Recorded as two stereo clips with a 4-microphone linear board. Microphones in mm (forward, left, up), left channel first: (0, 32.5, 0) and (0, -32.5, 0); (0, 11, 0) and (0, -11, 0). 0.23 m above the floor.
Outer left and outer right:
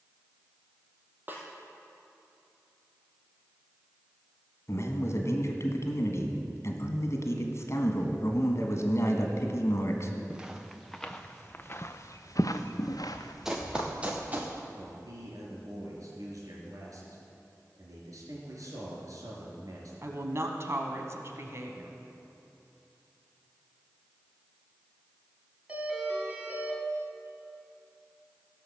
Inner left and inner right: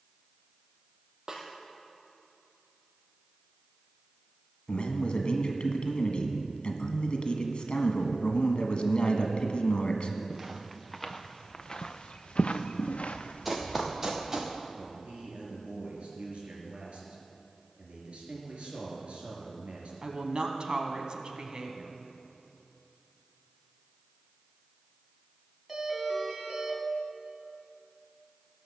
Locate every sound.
1.3 s a snare drum: 30° right (ahead or behind), 2.5 m
4.7 s a man speaking: 50° left (ahead or behind), 1.6 m
10.3 s footsteps: 15° right (ahead or behind), 1.3 m; by 13.9 s 80° left, 1.7 m
13.4 s running footsteps: 5° right (ahead or behind), 1.9 m; by 14.5 s 30° right (ahead or behind), 2 m
14.8 s a man speaking: 65° right (ahead or behind), 4 m
20.0 s a woman speaking: 45° right (ahead or behind), 1.4 m
25.7 s a doorbell: 20° right (ahead or behind), 2.5 m